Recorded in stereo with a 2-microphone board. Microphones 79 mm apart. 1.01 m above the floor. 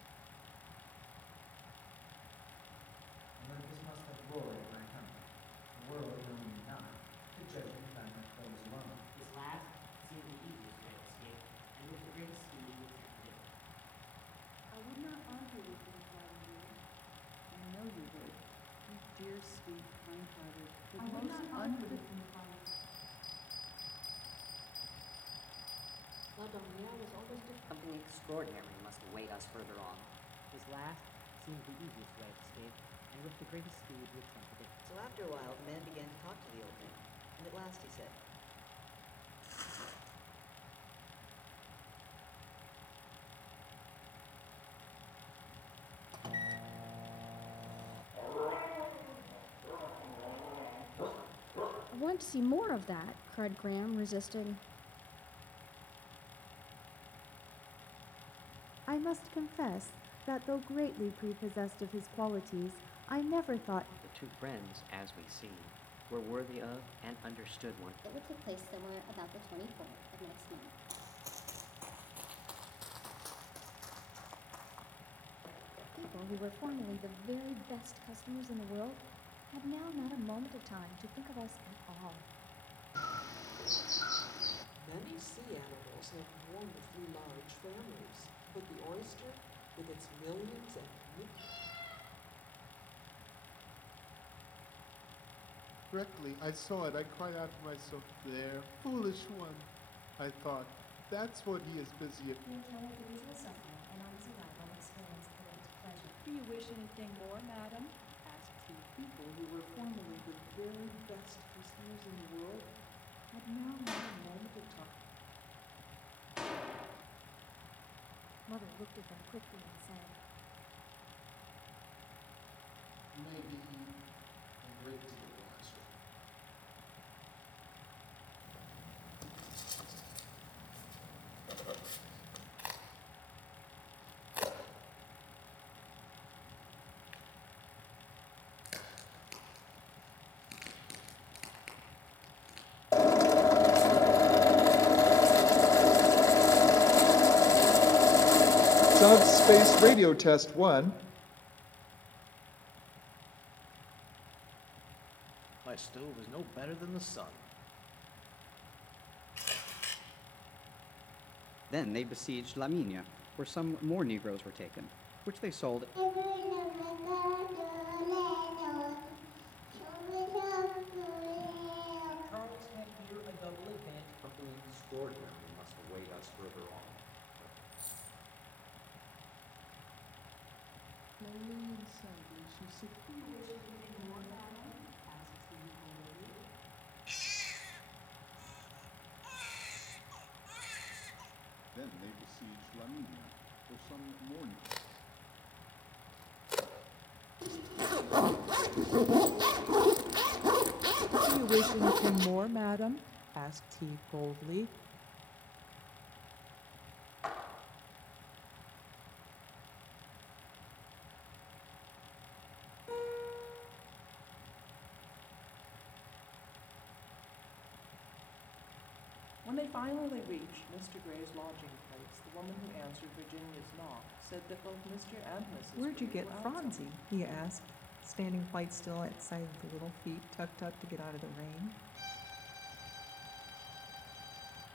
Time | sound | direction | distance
3.4 | a man speaking | 65° left (ahead or behind) | 7.5 m
9.2 | a man speaking | 25° left (ahead or behind) | 8 m
14.7 | a woman speaking | 25° left (ahead or behind) | 2.5 m
17.5 | a woman speaking | 35° left (ahead or behind) | 1.9 m
21.0 | a woman speaking | 60° left (ahead or behind) | 7 m
22.7 | a bell | 60° left (ahead or behind) | 6.5 m
26.4 | a woman speaking | 80° right | 3.5 m
27.7 | a man speaking | 35° right (ahead or behind) | 2.5 m
30.5 | a man speaking | 40° right (ahead or behind) | 0.8 m
34.9 | a man speaking | 10° left (ahead or behind) | 3 m
39.4 | crumpling | 40° left (ahead or behind) | 2 m
46.1 | a microwave | 65° right (ahead or behind) | 0.6 m
48.1 | a dog barking | 80° left | 6.5 m
51.9 | a woman speaking | 60° left (ahead or behind) | 0.5 m
58.9 | a woman speaking | 35° left (ahead or behind) | 0.6 m
64.0 | a man speaking | 15° right (ahead or behind) | 1.2 m
68.0 | a woman speaking | 75° right (ahead or behind) | 2.5 m
70.9 | running footsteps | 55° right (ahead or behind) | 1.9 m
76.0 | a woman speaking | 55° right (ahead or behind) | 1.3 m
83.0 | a bird | 45° left (ahead or behind) | 0.7 m
84.8 | a woman speaking | 85° left | 2.5 m
91.3 | a cat meowing | 75° left (ahead or behind) | 6.5 m
95.9 | a man speaking | 65° left (ahead or behind) | 1.0 m
102.5 | a woman speaking | 35° left (ahead or behind) | 6 m
106.3 | a woman speaking | 10° left (ahead or behind) | 1.8 m
109.0 | a woman speaking | 65° left (ahead or behind) | 2 m
113.9 | a gunshot | 10° right (ahead or behind) | 1.8 m
118.5 | a woman speaking | 25° left (ahead or behind) | 1.5 m
123.1 | a man speaking | 85° left | 8 m
128.4 | writing | 80° left | 2.5 m
132.6 | a crack | 20° right (ahead or behind) | 3 m
138.7 | a crack | 5° right (ahead or behind) | 6.5 m
142.9 | a drill | 45° left (ahead or behind) | 1.4 m
148.9 | a woman speaking | 55° left (ahead or behind) | 0.9 m
155.7 | a man speaking | 15° left (ahead or behind) | 1.3 m
159.4 | a camera shutter | 30° left (ahead or behind) | 2.5 m
161.7 | a man speaking | 10° right (ahead or behind) | 0.5 m
165.9 | singing | 65° right (ahead or behind) | 5 m
172.2 | a man speaking | 40° left (ahead or behind) | 6 m
174.2 | a man speaking | 60° right (ahead or behind) | 3.5 m
177.7 | a dropped coin | 65° right (ahead or behind) | 5 m
181.2 | a woman speaking | 60° right (ahead or behind) | 2 m
183.1 | a woman speaking | 40° left (ahead or behind) | 8.5 m
187.1 | a baby crying | centre (ahead or behind) | 2.5 m
191.8 | a man speaking | 60° left (ahead or behind) | 1.4 m
194.7 | a crack | 5° left (ahead or behind) | 1.7 m
197.4 | a zipper | 65° right (ahead or behind) | 1.1 m
201.3 | a woman speaking | 50° right (ahead or behind) | 0.6 m
207.2 | a clap | 5° right (ahead or behind) | 2.5 m
212.9 | a guitar | 25° left (ahead or behind) | 10 m
219.4 | a woman speaking | 25° left (ahead or behind) | 2 m
225.8 | a woman speaking | 30° left (ahead or behind) | 1.0 m
231.9 | a violin | 40° right (ahead or behind) | 7 m